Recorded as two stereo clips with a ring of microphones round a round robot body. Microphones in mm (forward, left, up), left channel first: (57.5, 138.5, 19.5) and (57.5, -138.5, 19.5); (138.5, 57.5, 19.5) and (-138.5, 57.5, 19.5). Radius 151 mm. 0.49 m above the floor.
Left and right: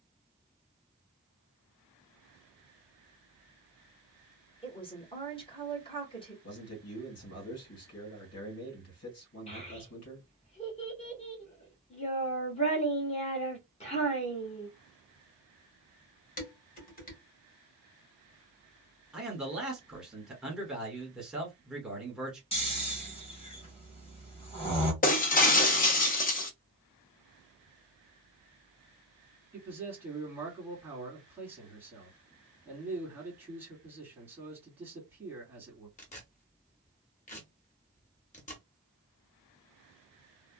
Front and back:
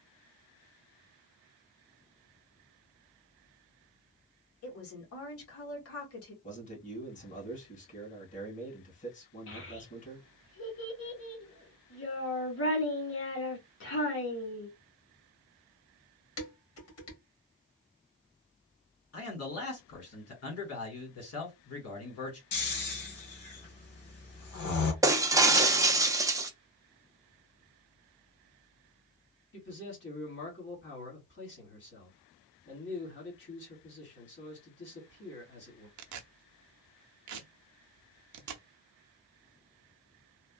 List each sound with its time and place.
4.6 s a woman speaking: 20° left, 1.4 m
6.4 s a man speaking: 60° left, 2.0 m
9.5 s a child speaking: 25° left, 1.4 m
16.4 s dishes clattering: 30° left, 1.9 m
19.1 s a man speaking: 5° right, 1.7 m
22.5 s snoring: 20° left, 1.7 m
25.0 s breaking glass: 110° left, 0.6 m
29.5 s a man speaking: 10° right, 1.7 m
36.0 s tearing paper: 155° left, 0.6 m